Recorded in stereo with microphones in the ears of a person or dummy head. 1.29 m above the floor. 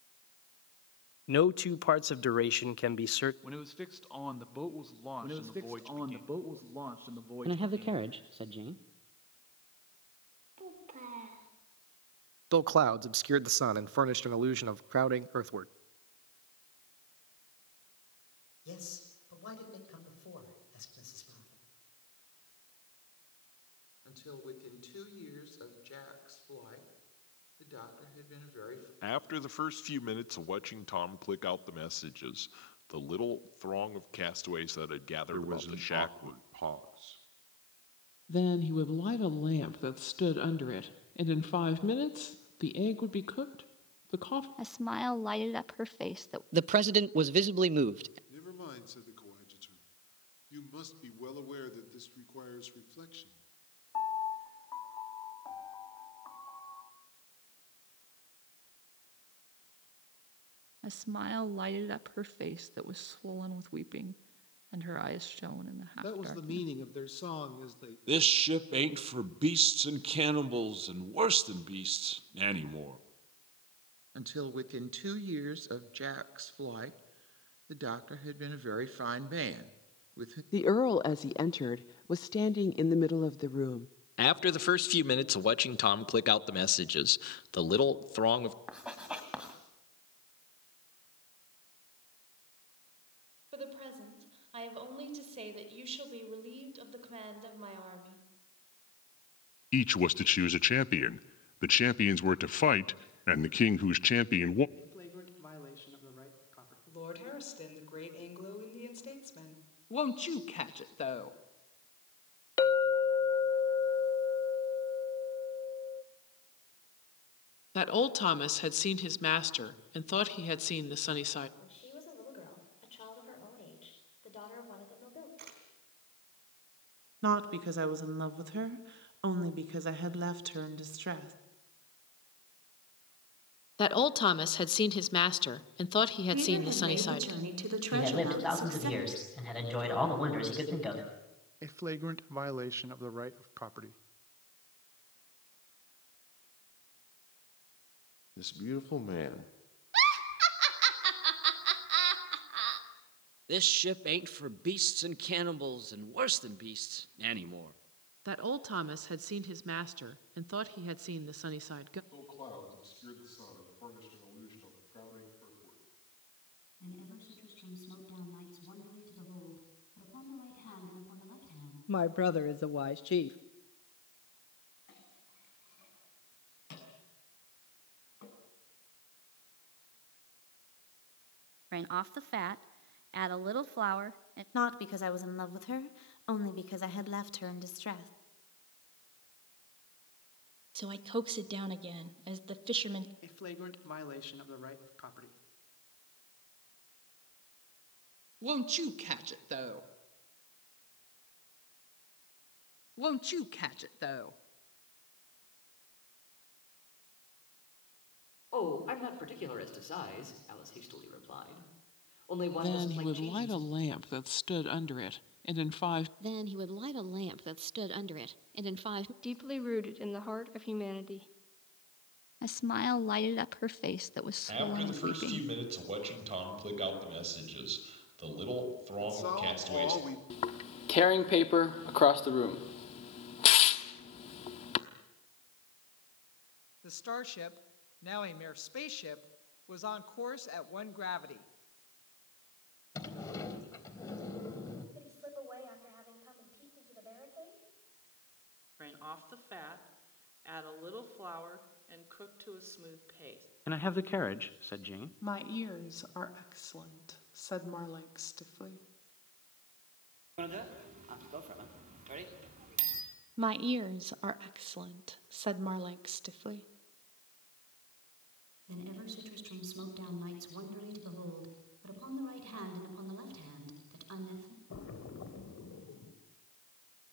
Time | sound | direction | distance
1.3 | a man speaking | 65° left (ahead or behind) | 0.5 m
3.4 | a man speaking | centre (ahead or behind) | 1.3 m
5.2 | a man speaking | 15° right (ahead or behind) | 1.4 m
7.5 | a man speaking | 30° right (ahead or behind) | 0.8 m
10.6 | a child speaking | 40° right (ahead or behind) | 3 m
12.5 | a man speaking | 70° right (ahead or behind) | 0.5 m
18.6 | a man speaking | 80° left | 6 m
24.1 | a woman speaking | 80° left | 4.5 m
29.0 | a man speaking | 60° left (ahead or behind) | 0.7 m
35.3 | a man speaking | 75° right (ahead or behind) | 0.8 m
38.3 | a woman speaking | 45° left (ahead or behind) | 1.2 m
44.6 | a woman speaking | centre (ahead or behind) | 0.5 m
46.5 | a man speaking | 40° right (ahead or behind) | 0.5 m
48.3 | a man speaking | 65° left (ahead or behind) | 2.5 m
53.9 | a piano | 20° left (ahead or behind) | 2.0 m
60.8 | a woman speaking | 55° right (ahead or behind) | 0.6 m
66.0 | a man speaking | 35° left (ahead or behind) | 1.3 m
68.1 | a man speaking | 30° right (ahead or behind) | 1.0 m
74.2 | a woman speaking | 60° right (ahead or behind) | 0.9 m
80.5 | a woman speaking | 25° left (ahead or behind) | 0.5 m
84.2 | a man speaking | 50° left (ahead or behind) | 1.1 m
88.7 | writing | 5° right (ahead or behind) | 2 m
93.5 | a woman speaking | 35° right (ahead or behind) | 4.5 m
99.7 | a man speaking | 45° left (ahead or behind) | 0.6 m
104.8 | a man speaking | 15° left (ahead or behind) | 3.5 m
106.9 | a woman speaking | 35° left (ahead or behind) | 6.5 m
109.9 | a woman speaking | 35° left (ahead or behind) | 2 m
112.6 | a clink | 20° left (ahead or behind) | 0.5 m
117.8 | a woman speaking | 40° left (ahead or behind) | 1.7 m
121.6 | a woman speaking | 40° left (ahead or behind) | 5 m
125.4 | a camera shutter | 55° right (ahead or behind) | 3 m
127.2 | a woman speaking | 65° right (ahead or behind) | 2 m
133.8 | a woman speaking | 30° left (ahead or behind) | 1.3 m
136.3 | a woman speaking | 85° right | 4 m
137.9 | a man speaking | 5° left (ahead or behind) | 6 m
141.6 | a man speaking | 15° right (ahead or behind) | 0.7 m
148.4 | a man speaking | 65° left (ahead or behind) | 1.2 m
149.9 | a giggle | 65° right (ahead or behind) | 1.9 m
153.5 | a man speaking | 50° right (ahead or behind) | 0.9 m
158.2 | a woman speaking | 70° right (ahead or behind) | 0.7 m
162.1 | a man speaking | 30° left (ahead or behind) | 9 m
166.8 | a woman speaking | 50° left (ahead or behind) | 9.5 m
171.9 | a woman speaking | 70° left (ahead or behind) | 0.9 m
174.9 | a clink | 60° left (ahead or behind) | 7 m
181.7 | a woman speaking | 60° right (ahead or behind) | 0.6 m
184.5 | a woman speaking | 75° left (ahead or behind) | 1.7 m
190.8 | a woman speaking | 30° right (ahead or behind) | 1.7 m
193.2 | a man speaking | 85° left | 2.5 m
198.4 | a woman speaking | 40° right (ahead or behind) | 2 m
203.0 | a woman speaking | 55° left (ahead or behind) | 0.8 m
208.5 | a man speaking | 45° left (ahead or behind) | 4.5 m
212.6 | a woman speaking | 25° left (ahead or behind) | 0.6 m
216.2 | a woman speaking | 30° right (ahead or behind) | 0.7 m
219.2 | a woman speaking | centre (ahead or behind) | 1.8 m
222.4 | a woman speaking | 50° left (ahead or behind) | 0.6 m
224.5 | a man speaking | 35° right (ahead or behind) | 6 m
229.0 | a man speaking | 60° left (ahead or behind) | 2.5 m
230.3 | tearing paper | 35° left (ahead or behind) | 1.0 m
236.8 | a woman speaking | 75° left (ahead or behind) | 1.6 m
242.9 | a sliding door | 20° left (ahead or behind) | 3.5 m
244.9 | a woman speaking | 15° right (ahead or behind) | 6.5 m
248.8 | a woman speaking | 10° right (ahead or behind) | 3 m
253.7 | a man speaking | 15° left (ahead or behind) | 1.1 m
255.2 | a woman speaking | 20° left (ahead or behind) | 2 m
260.4 | a bicycle bell | 45° right (ahead or behind) | 2.5 m
263.4 | a woman speaking | 30° right (ahead or behind) | 1.2 m
268.7 | a woman speaking | 90° right | 6 m
274.7 | a splash | 75° left (ahead or behind) | 3 m